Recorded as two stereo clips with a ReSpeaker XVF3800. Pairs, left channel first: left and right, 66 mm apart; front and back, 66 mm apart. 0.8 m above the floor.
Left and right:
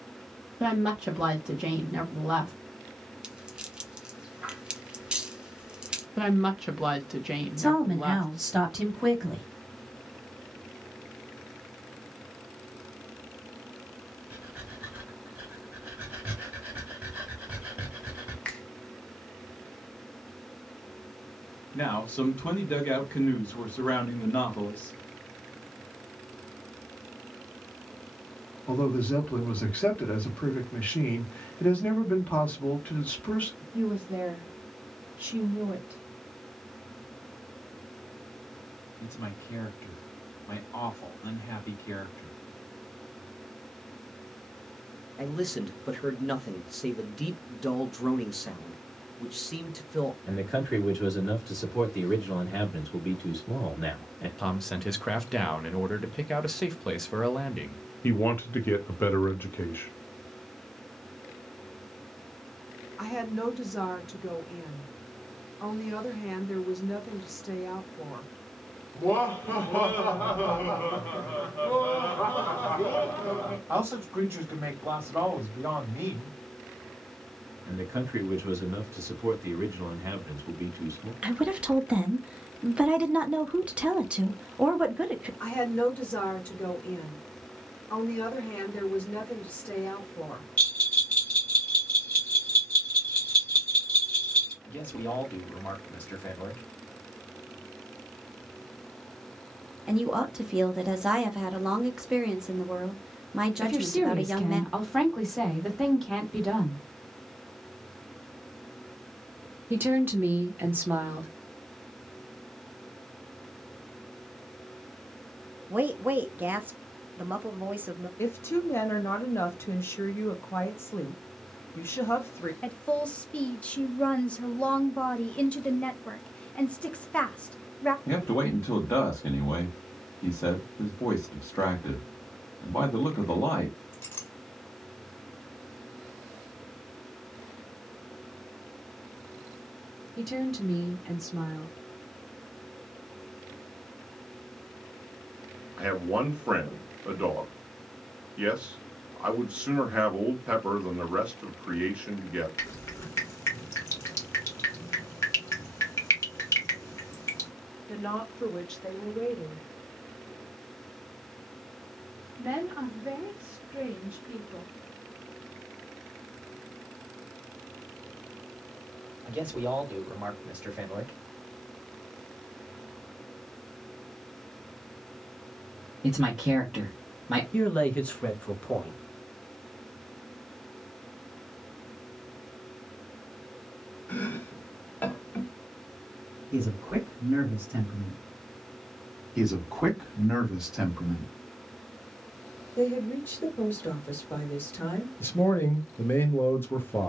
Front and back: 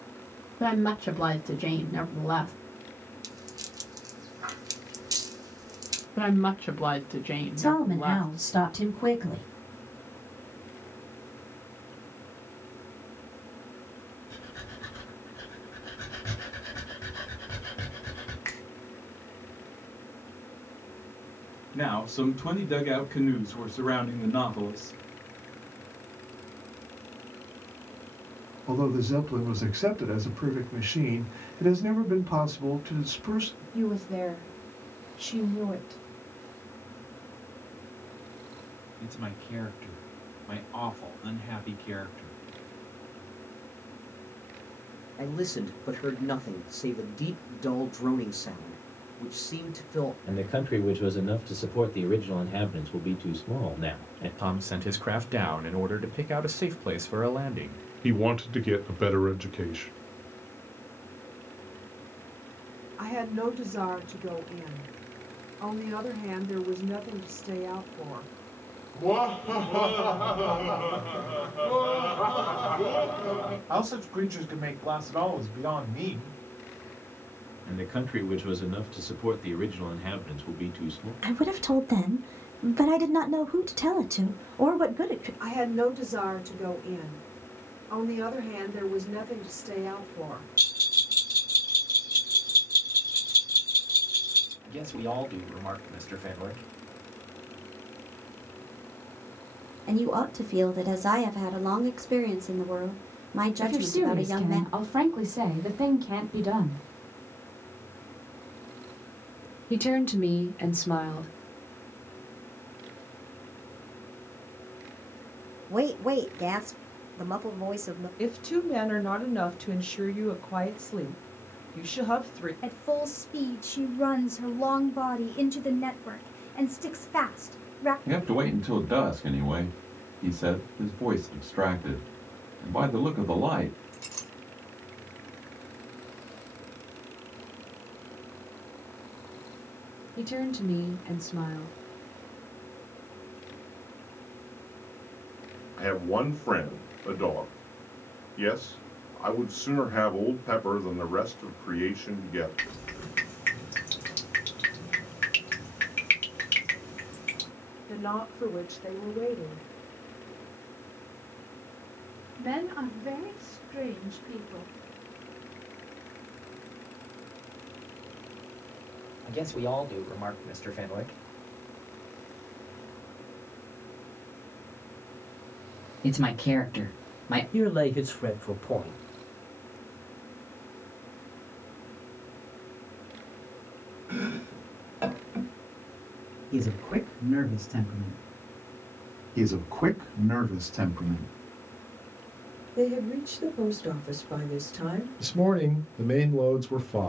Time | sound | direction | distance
0.6 | a woman speaking | 20° right | 0.8 m
3.2 | a rattle | 165° right | 0.5 m
6.2 | a woman speaking | 10° right | 0.7 m
7.6 | a woman speaking | 5° right | 1.4 m
14.3 | breathing | 25° right | 1.5 m
18.4 | a finger snap | 20° left | 0.7 m
21.7 | a man speaking | 35° left | 1.1 m
28.7 | a man speaking | 155° left | 1.2 m
33.7 | a woman speaking | 85° right | 1.0 m
39.0 | a man speaking | 40° left | 1.5 m
45.2 | a man speaking | straight ahead | 0.8 m
50.3 | a man speaking | 5° left | 1.5 m
54.4 | a man speaking | 170° left | 0.6 m
58.0 | a man speaking | 105° left | 0.6 m
63.0 | a woman speaking | straight behind | 0.7 m
69.0 | laughter | 55° left | 1.2 m
73.7 | a man speaking | 160° right | 1.5 m
77.7 | a man speaking | 110° right | 1.1 m
81.2 | a woman speaking | 160° right | 0.6 m
85.4 | a woman speaking | 150° left | 1.4 m
90.6 | a bell | 160° left | 1.4 m
94.6 | a man speaking | 140° left | 1.1 m
99.9 | a woman speaking | 170° right | 0.8 m
103.6 | a woman speaking | 175° left | 1.2 m
109.7 | a woman speaking | 45° right | 1.0 m
115.7 | a woman speaking | 145° right | 0.6 m
118.2 | a woman speaking | 65° left | 0.7 m
122.6 | a woman speaking | 25° left | 0.5 m
128.1 | a man speaking | 145° left | 1.0 m
133.9 | a clink | 35° left | 1.4 m
140.2 | a woman speaking | 5° left | 1.6 m
145.8 | a man speaking | 25° right | 1.0 m
152.6 | dripping | 50° left | 1.3 m
157.9 | a woman speaking | 10° left | 1.0 m
162.4 | a woman speaking | 155° right | 1.0 m
169.2 | a man speaking | 25° right | 1.5 m
176.0 | a man speaking | 15° right | 1.0 m
177.5 | a man speaking | 30° left | 0.8 m
184.1 | chopping | 140° left | 0.6 m
186.5 | a man speaking | 150° right | 1.7 m
189.3 | a man speaking | 170° right | 1.2 m
192.8 | a woman speaking | 145° left | 1.4 m
195.2 | a man speaking | 100° left | 0.7 m